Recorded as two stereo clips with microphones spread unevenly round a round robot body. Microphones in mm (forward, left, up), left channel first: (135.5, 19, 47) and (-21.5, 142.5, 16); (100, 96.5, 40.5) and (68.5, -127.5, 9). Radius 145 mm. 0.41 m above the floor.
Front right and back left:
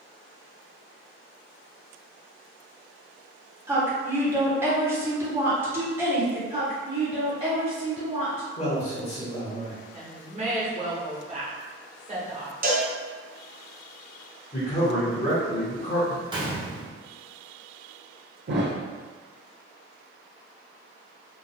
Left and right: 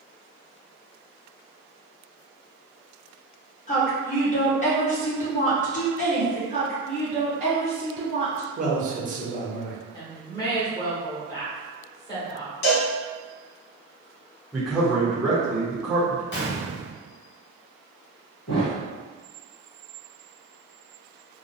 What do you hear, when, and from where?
3.7 s a woman speaking: 105° left, 1.1 m
6.5 s a woman speaking: 165° right, 1.2 m
8.6 s a man speaking: 95° right, 1.0 m
9.9 s a woman speaking: 160° left, 1.5 m
12.6 s a cowbell: 95° left, 1.0 m
14.5 s a man speaking: 30° right, 1.2 m
16.3 s a gunshot: 100° left, 1.1 m
18.5 s a thud: 110° left, 1.1 m